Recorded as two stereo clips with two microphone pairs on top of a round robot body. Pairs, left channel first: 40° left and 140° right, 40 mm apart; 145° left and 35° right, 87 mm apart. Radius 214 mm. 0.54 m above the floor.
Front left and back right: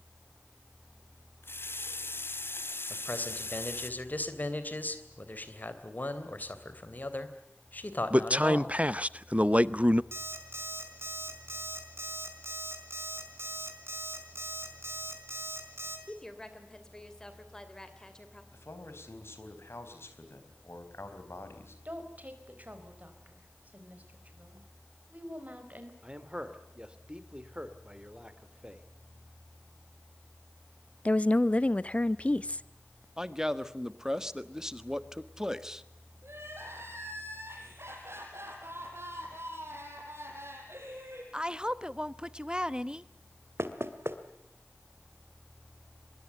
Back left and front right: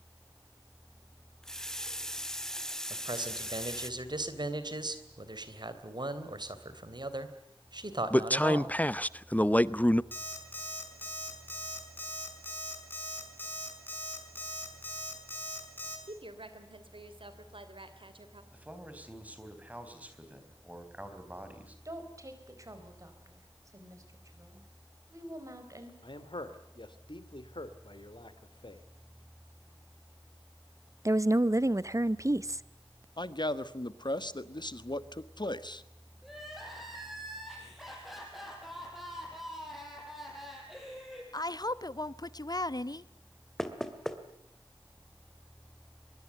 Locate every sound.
1.4 s a running tap: 60° left, 1.8 m
2.9 s a man speaking: straight ahead, 3 m
8.1 s a man speaking: 160° right, 1.1 m
10.1 s an alarm clock: 145° right, 4.5 m
16.1 s a woman speaking: 30° right, 3 m
18.5 s a man speaking: 40° left, 4.5 m
21.9 s a woman speaking: 85° right, 5 m
26.0 s a man speaking: 160° left, 3.5 m
31.1 s a woman speaking: straight ahead, 1.1 m
33.2 s a man speaking: 150° left, 1.7 m
36.2 s crying: 125° right, 5.5 m
41.3 s a woman speaking: 160° left, 1.0 m
43.6 s knocking: 130° right, 2 m